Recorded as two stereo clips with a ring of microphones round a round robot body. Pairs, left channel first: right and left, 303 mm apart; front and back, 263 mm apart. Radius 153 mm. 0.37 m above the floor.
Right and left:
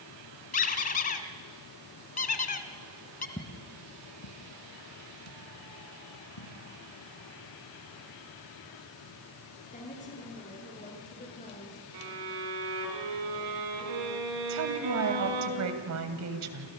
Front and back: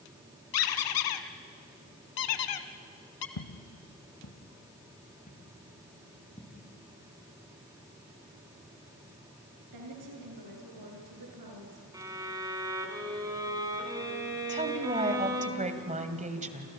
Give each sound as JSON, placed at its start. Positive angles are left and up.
{"t": 0.5, "sound": "a squeak", "azimuth_deg": -25, "distance_m": 1.1}
{"t": 3.4, "sound": "footsteps", "azimuth_deg": -15, "distance_m": 1.2}
{"t": 9.7, "sound": "a woman speaking", "azimuth_deg": -160, "distance_m": 6.5}
{"t": 11.9, "sound": "a violin", "azimuth_deg": 105, "distance_m": 4.0}
{"t": 14.5, "sound": "a woman speaking", "azimuth_deg": 120, "distance_m": 2.5}